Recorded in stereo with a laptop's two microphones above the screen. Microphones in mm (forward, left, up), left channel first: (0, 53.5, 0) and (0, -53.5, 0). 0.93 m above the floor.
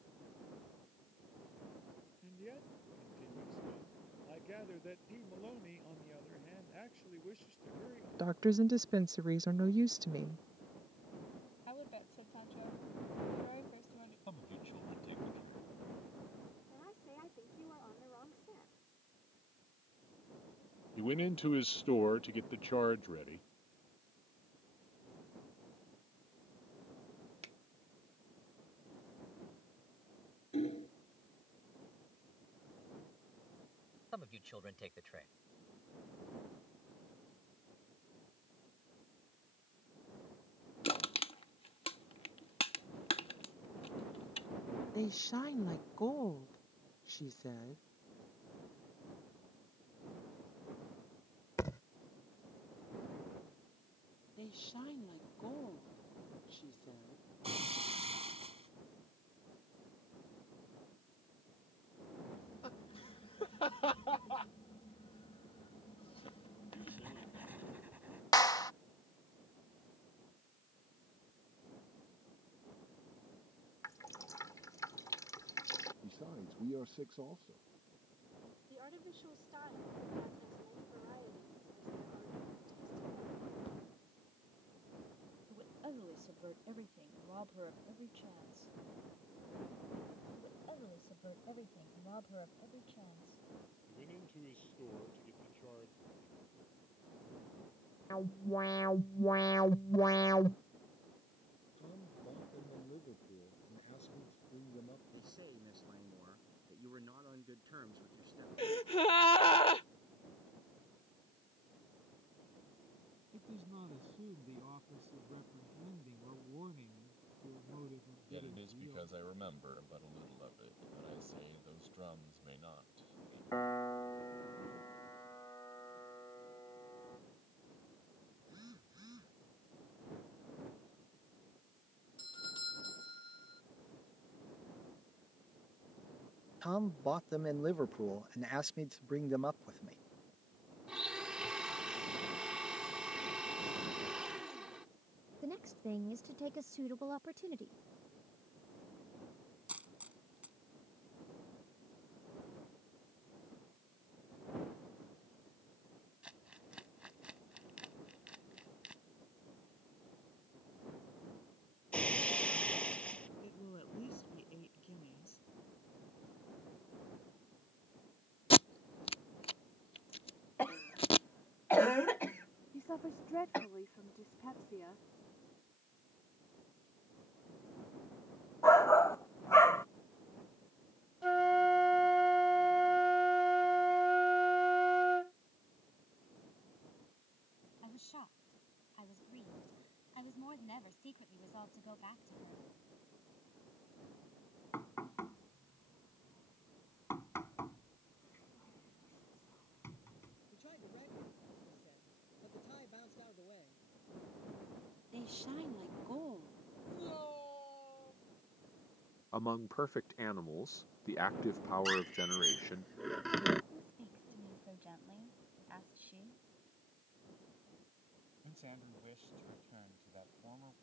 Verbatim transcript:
And yet, continued Slim, I gather that P. Maloney, on the other hand, actually wishes to hurry on. Doctors and dispensaries are no use to me. I would bet, said Sancho. The very first one to come eventual integrity. And I say I think you are on the wrong scent. He went into his store to get the charge ready. Some of you children take the train. They shine like gold, she said. They shine like gold, she said. Besides, we are six also. The artificial style has many varieties as there are different tastes. It would utterly subvert everything and rob her of every chance. It would utterly subvert everything and rob her of every chance. He went into his store to get the charge ready. Wow, wow, wow. Tom bought them in Liverpool and asked me to bring them up. They say, Miss Langmore, that you were not on good terms with your stepmother. It does not assume the office of reprehending or warning your motive of Yet it is real. Because I remember but a little of it, that I say those drums may not. Tom bought them in Liverpool and asked me to bring them up with me. The next thing is to take a suitable opportunity. It will at least be eight guineas. He suffers dreadfully from dyspepsia. I was shocked. I was grieved. I was more than ever secretly resolved to go back to her. We tried to wreck it, he said, but the tie bounced out of the way. They shine like gold. No! Among perfect animals, the active power of generation. Who speaks to me so gently? Asked she. Prince Andrew wished to return to that former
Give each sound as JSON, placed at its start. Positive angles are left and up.
{"t": 2.2, "sound": "a man speaking", "side_deg": -5}
{"t": 8.2, "sound": "a woman speaking", "side_deg": -35}
{"t": 11.7, "sound": "a woman speaking", "side_deg": 80}
{"t": 14.3, "sound": "a man speaking", "side_deg": 70}
{"t": 16.7, "sound": "a woman speaking", "side_deg": 25}
{"t": 21.0, "sound": "a man speaking", "side_deg": 65}
{"t": 27.4, "sound": "a finger snap", "side_deg": -75}
{"t": 30.5, "sound": "hammering", "side_deg": 80}
{"t": 34.1, "sound": "a man speaking", "side_deg": 0}
{"t": 40.8, "sound": "crushing", "side_deg": 65}
{"t": 44.9, "sound": "a woman speaking", "side_deg": 35}
{"t": 51.6, "sound": "a thud", "side_deg": 30}
{"t": 54.4, "sound": "a woman speaking", "side_deg": 55}
{"t": 57.4, "sound": "breaking glass", "side_deg": -70}
{"t": 62.3, "sound": "laughter", "side_deg": 60}
{"t": 66.7, "sound": "writing", "side_deg": -15}
{"t": 68.3, "sound": "a clap", "side_deg": 35}
{"t": 73.8, "sound": "dripping", "side_deg": 30}
{"t": 76.0, "sound": "a man speaking", "side_deg": -50}
{"t": 78.7, "sound": "a woman speaking", "side_deg": -50}
{"t": 83.7, "sound": "a thud", "side_deg": 60}
{"t": 85.5, "sound": "a woman speaking", "side_deg": -70}
{"t": 90.4, "sound": "a woman speaking", "side_deg": 60}
{"t": 93.9, "sound": "a man speaking", "side_deg": 15}
{"t": 98.1, "sound": "an alarm", "side_deg": 35}
{"t": 101.8, "sound": "a man speaking", "side_deg": 90}
{"t": 105.1, "sound": "a man speaking", "side_deg": -40}
{"t": 108.6, "sound": "a gasp", "side_deg": 60}
{"t": 113.3, "sound": "a man speaking", "side_deg": -90}
{"t": 118.3, "sound": "a man speaking", "side_deg": -70}
{"t": 123.5, "sound": "a piano", "side_deg": 35}
{"t": 128.4, "sound": "a phone buzzing", "side_deg": -40}
{"t": 132.2, "sound": "a doorbell", "side_deg": 55}
{"t": 136.6, "sound": "a man speaking", "side_deg": -5}
{"t": 140.9, "sound": "a blender", "side_deg": -10}
{"t": 145.4, "sound": "a woman speaking", "side_deg": -25}
{"t": 149.7, "sound": "a dropped coin", "side_deg": -15}
{"t": 156.2, "sound": "crumpling", "side_deg": -10}
{"t": 161.9, "sound": "breaking glass", "side_deg": 10}
{"t": 163.4, "sound": "a woman speaking", "side_deg": 70}
{"t": 168.5, "sound": "tape being pulled", "side_deg": 60}
{"t": 170.6, "sound": "a cough", "side_deg": 20}
{"t": 172.7, "sound": "a woman speaking", "side_deg": 25}
{"t": 178.6, "sound": "a shout", "side_deg": 25}
{"t": 181.2, "sound": "a flute", "side_deg": -5}
{"t": 187.8, "sound": "a woman speaking", "side_deg": 75}
{"t": 194.7, "sound": "knocking", "side_deg": 25}
{"t": 200.5, "sound": "a man speaking", "side_deg": 75}
{"t": 205.1, "sound": "a woman speaking", "side_deg": -70}
{"t": 206.9, "sound": "a man speaking", "side_deg": 65}
{"t": 209.3, "sound": "a man speaking", "side_deg": 30}
{"t": 211.8, "sound": "a squeak", "side_deg": 0}
{"t": 213.7, "sound": "a woman speaking", "side_deg": -15}
{"t": 218.4, "sound": "a man speaking", "side_deg": -85}